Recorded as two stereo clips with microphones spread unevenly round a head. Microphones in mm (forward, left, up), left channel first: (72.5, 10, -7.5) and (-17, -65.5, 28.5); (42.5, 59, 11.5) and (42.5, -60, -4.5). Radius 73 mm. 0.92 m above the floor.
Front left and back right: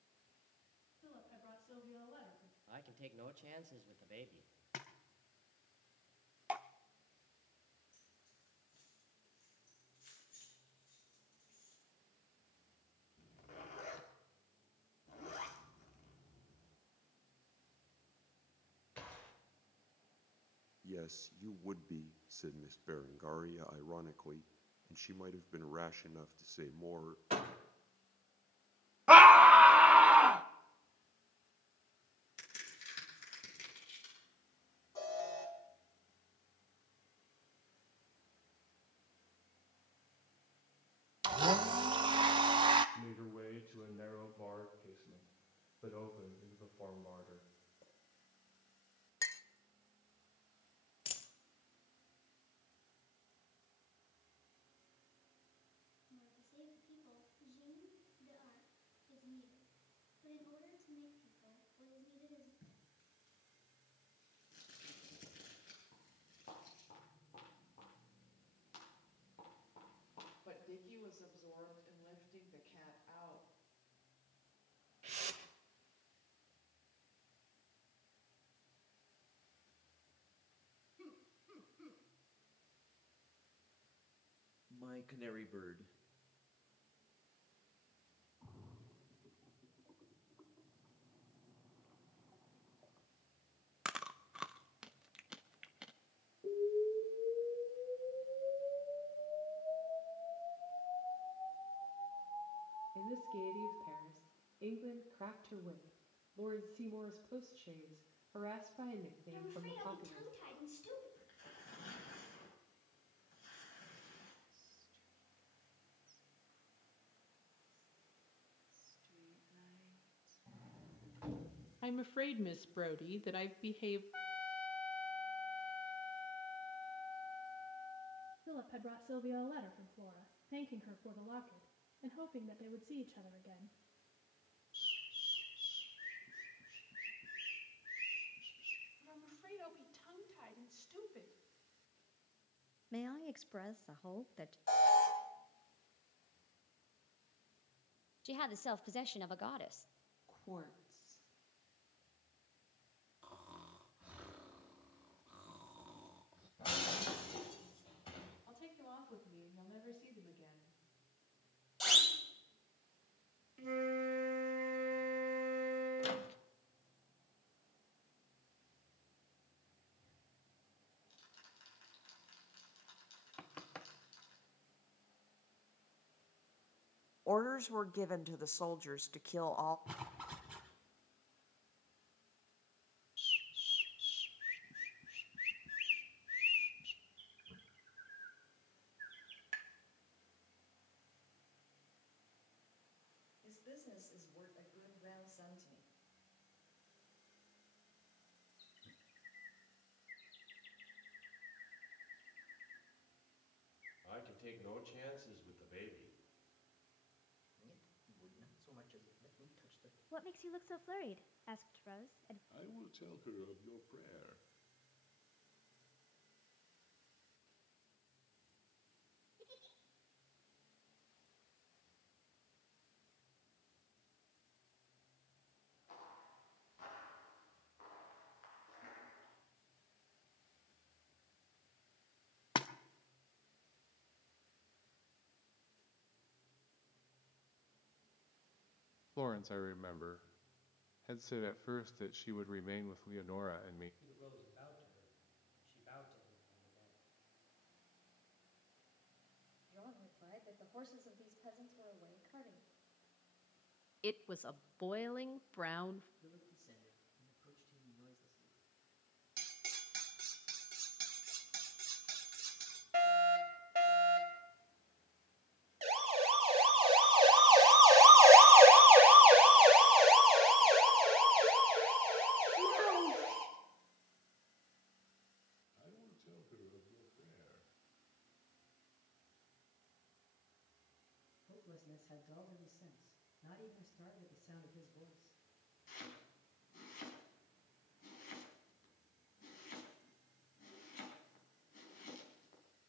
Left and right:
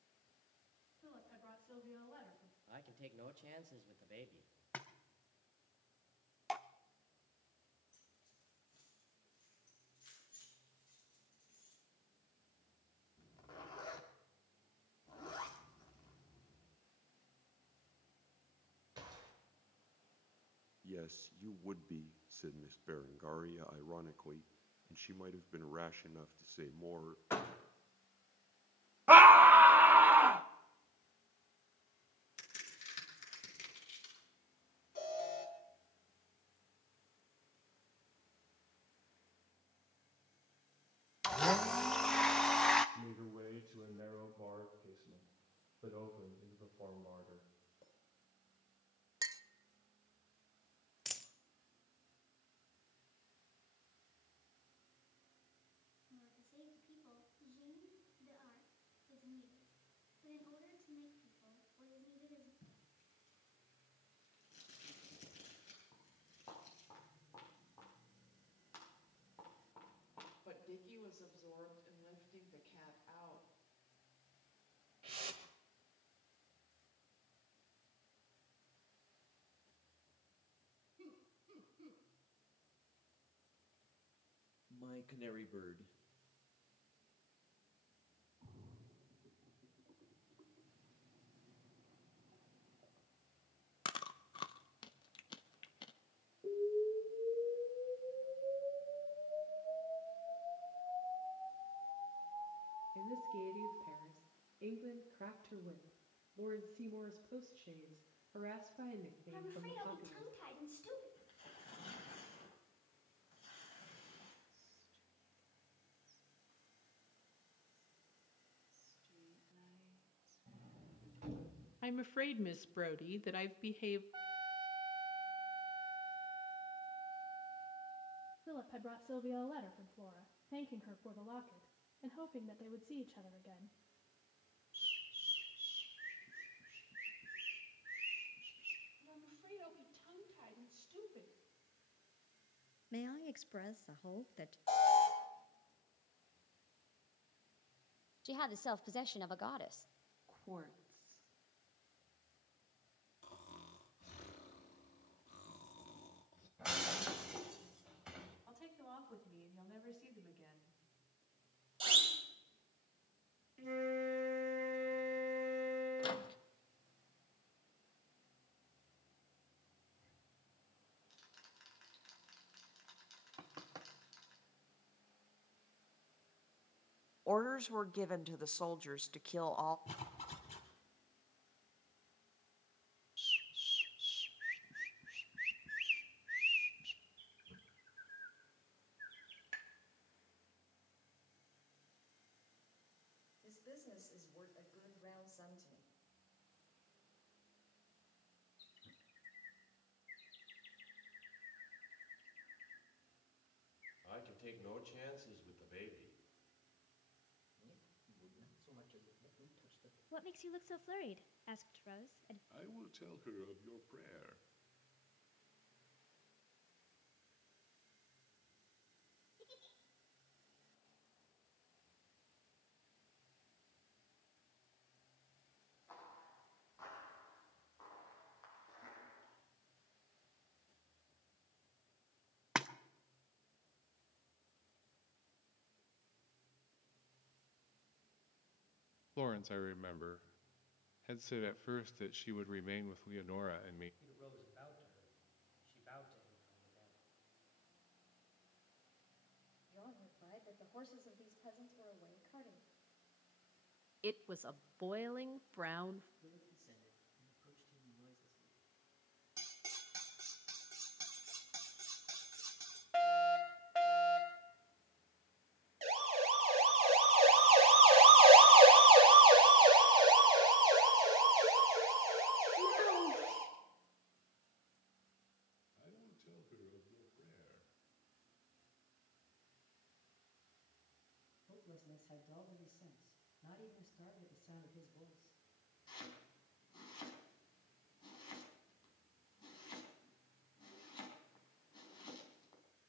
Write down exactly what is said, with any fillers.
Philip had brought Sylvia a letter. I can take no chances with the baby. Yes, you would be, said Miss Berengaria ironically, and she might have been rash enough to say more. Ah! Made her way to a narrow barred casement that opened into the farm larder. In order to save the people, Jeanne d'Arc is needed. But in order to make people, what is needed is... But Dickie was absorbed in lifting the cat out. My canary bird. In this gaiety of Paris, England cracked her whip. Lord Seymour's postchaise, harassed by a nickname from the populace. I'm afraid I'll be toe-tied and stupid. I'm afraid, Miss Brodie, that I've behaved... Philip had brought Sylvia a letter from Flora, thanking her for the locket, and hoping that they would see each other again. But I'm afraid I'll be tongue-tied and stupid. May I express a hope that... She had the self-possession of a goddess. Quartz. I'll take them off with me and you'll never see them again. Orders were given to the soldiers to kill all... His business is worth a good round sum to me. I can take no chances with the baby. Nick would not so much as let me touch the... What makes you look so flurried? Asked Rose. And... I will tell her of your prayer. Florence, I remember, had said at first that she would remain with Leonora and me. Rose bowed to her. She bowed to him from the bed. Jean replied that the horses of these peasants were away carting. It was a boiling brown... Philip descended and approached him noiselessly. Hopelessness had dulled every sense, not even started at the sound of his voice.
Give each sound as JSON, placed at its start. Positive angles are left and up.
{"t": 1.0, "sound": "a woman speaking", "azimuth_deg": 10, "distance_m": 8.0}
{"t": 2.7, "sound": "a man speaking", "azimuth_deg": -115, "distance_m": 1.4}
{"t": 4.7, "sound": "a splash", "azimuth_deg": 20, "distance_m": 1.2}
{"t": 6.5, "sound": "dripping", "azimuth_deg": 170, "distance_m": 0.5}
{"t": 7.9, "sound": "keys jangling", "azimuth_deg": 40, "distance_m": 9.5}
{"t": 13.2, "sound": "a zipper", "azimuth_deg": 35, "distance_m": 2.5}
{"t": 19.0, "sound": "a gunshot", "azimuth_deg": -35, "distance_m": 4.0}
{"t": 20.8, "sound": "a man speaking", "azimuth_deg": -65, "distance_m": 0.6}
{"t": 27.3, "sound": "a door slam", "azimuth_deg": 165, "distance_m": 1.2}
{"t": 29.1, "sound": "a scream", "azimuth_deg": -40, "distance_m": 0.9}
{"t": 32.4, "sound": "a crack", "azimuth_deg": 70, "distance_m": 5.0}
{"t": 35.0, "sound": "an alarm", "azimuth_deg": 100, "distance_m": 4.0}
{"t": 41.2, "sound": "a blender", "azimuth_deg": -170, "distance_m": 0.8}
{"t": 43.0, "sound": "a man speaking", "azimuth_deg": -35, "distance_m": 3.5}
{"t": 47.8, "sound": "a clink", "azimuth_deg": 70, "distance_m": 3.0}
{"t": 49.2, "sound": "a clink", "azimuth_deg": -25, "distance_m": 0.7}
{"t": 51.0, "sound": "a dropped coin", "azimuth_deg": 15, "distance_m": 1.0}
{"t": 56.1, "sound": "a woman speaking", "azimuth_deg": 10, "distance_m": 8.0}
{"t": 62.6, "sound": "tape being pulled", "azimuth_deg": 65, "distance_m": 9.0}
{"t": 65.9, "sound": "footsteps", "azimuth_deg": 35, "distance_m": 9.5}
{"t": 70.5, "sound": "a woman speaking", "azimuth_deg": 55, "distance_m": 3.5}
{"t": 75.0, "sound": "a whoosh", "azimuth_deg": -145, "distance_m": 1.2}
{"t": 81.0, "sound": "laughter", "azimuth_deg": -55, "distance_m": 8.0}
{"t": 84.7, "sound": "a man speaking", "azimuth_deg": 110, "distance_m": 1.1}
{"t": 88.4, "sound": "a splash", "azimuth_deg": -55, "distance_m": 1.8}
{"t": 93.8, "sound": "chewing", "azimuth_deg": 110, "distance_m": 0.6}
{"t": 96.4, "sound": "an explosion", "azimuth_deg": 5, "distance_m": 9.0}
{"t": 103.0, "sound": "a woman speaking", "azimuth_deg": -85, "distance_m": 1.8}
{"t": 109.3, "sound": "a woman speaking", "azimuth_deg": 15, "distance_m": 5.5}
{"t": 111.2, "sound": "tearing paper", "azimuth_deg": 50, "distance_m": 5.5}
{"t": 114.5, "sound": "whispering", "azimuth_deg": -130, "distance_m": 1.7}
{"t": 120.5, "sound": "a sliding door", "azimuth_deg": -65, "distance_m": 3.5}
{"t": 121.8, "sound": "a woman speaking", "azimuth_deg": 75, "distance_m": 0.9}
{"t": 124.1, "sound": "a trumpet", "azimuth_deg": -40, "distance_m": 0.7}
{"t": 128.5, "sound": "a woman speaking", "azimuth_deg": 180, "distance_m": 1.2}
{"t": 134.7, "sound": "a bird", "azimuth_deg": -15, "distance_m": 5.0}
{"t": 139.0, "sound": "a woman speaking", "azimuth_deg": -45, "distance_m": 4.5}
{"t": 142.9, "sound": "a woman speaking", "azimuth_deg": 115, "distance_m": 0.5}
{"t": 144.7, "sound": "an alarm", "azimuth_deg": 55, "distance_m": 4.5}
{"t": 148.2, "sound": "a woman speaking", "azimuth_deg": 35, "distance_m": 0.6}
{"t": 150.3, "sound": "a woman speaking", "azimuth_deg": -15, "distance_m": 1.2}
{"t": 153.2, "sound": "snoring", "azimuth_deg": 135, "distance_m": 1.0}
{"t": 156.6, "sound": "breaking glass", "azimuth_deg": -5, "distance_m": 3.5}
{"t": 158.5, "sound": "a woman speaking", "azimuth_deg": -5, "distance_m": 7.5}
{"t": 161.8, "sound": "a siren", "azimuth_deg": -45, "distance_m": 5.0}
{"t": 163.6, "sound": "a flute", "azimuth_deg": -130, "distance_m": 1.7}
{"t": 166.0, "sound": "a microwave", "azimuth_deg": 40, "distance_m": 1.0}
{"t": 170.0, "sound": "ticking", "azimuth_deg": 0, "distance_m": 6.0}
{"t": 173.4, "sound": "knocking", "azimuth_deg": -35, "distance_m": 1.3}
{"t": 177.3, "sound": "a woman speaking", "azimuth_deg": 5, "distance_m": 0.6}
{"t": 179.9, "sound": "a zipper", "azimuth_deg": 140, "distance_m": 2.5}
{"t": 183.2, "sound": "a bird", "azimuth_deg": 10, "distance_m": 0.9}
{"t": 187.2, "sound": "a bird", "azimuth_deg": -125, "distance_m": 1.5}
{"t": 189.5, "sound": "tapping", "azimuth_deg": -115, "distance_m": 1.3}
{"t": 193.4, "sound": "a woman speaking", "azimuth_deg": 30, "distance_m": 5.0}
{"t": 198.6, "sound": "a bird", "azimuth_deg": 70, "distance_m": 1.7}
{"t": 204.0, "sound": "a man speaking", "azimuth_deg": 70, "distance_m": 4.5}
{"t": 207.6, "sound": "a man speaking", "azimuth_deg": -45, "distance_m": 5.0}
{"t": 210.1, "sound": "a woman speaking", "azimuth_deg": 95, "distance_m": 0.6}
{"t": 212.5, "sound": "a man speaking", "azimuth_deg": 0, "distance_m": 1.6}
{"t": 219.4, "sound": "a giggle", "azimuth_deg": 150, "distance_m": 2.5}
{"t": 225.9, "sound": "footsteps", "azimuth_deg": 20, "distance_m": 5.5}
{"t": 232.6, "sound": "a splash", "azimuth_deg": -5, "distance_m": 0.8}
{"t": 239.2, "sound": "a man speaking", "azimuth_deg": 85, "distance_m": 0.5}
{"t": 244.0, "sound": "a man speaking", "azimuth_deg": 10, "distance_m": 4.5}
{"t": 249.7, "sound": "a woman speaking", "azimuth_deg": 155, "distance_m": 2.5}
{"t": 254.0, "sound": "a woman speaking", "azimuth_deg": -25, "distance_m": 0.6}
{"t": 256.2, "sound": "a man speaking", "azimuth_deg": -15, "distance_m": 7.5}
{"t": 259.4, "sound": "cutlery clinking", "azimuth_deg": -160, "distance_m": 1.5}
{"t": 262.9, "sound": "a fire alarm", "azimuth_deg": -175, "distance_m": 3.0}
{"t": 265.8, "sound": "a siren", "azimuth_deg": -105, "distance_m": 2.5}
{"t": 272.6, "sound": "a child speaking", "azimuth_deg": 135, "distance_m": 2.5}
{"t": 275.8, "sound": "a man speaking", "azimuth_deg": 90, "distance_m": 3.5}
{"t": 281.5, "sound": "a man speaking", "azimuth_deg": 45, "distance_m": 7.5}
{"t": 285.9, "sound": "chopping", "azimuth_deg": 40, "distance_m": 4.5}